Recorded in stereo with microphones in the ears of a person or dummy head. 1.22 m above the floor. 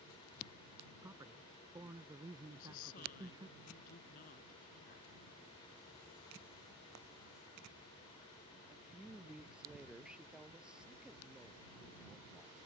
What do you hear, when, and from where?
1.0 s a man speaking: 15° right (ahead or behind)
2.5 s a woman speaking: 45° left (ahead or behind)
8.7 s a woman speaking: 5° right (ahead or behind)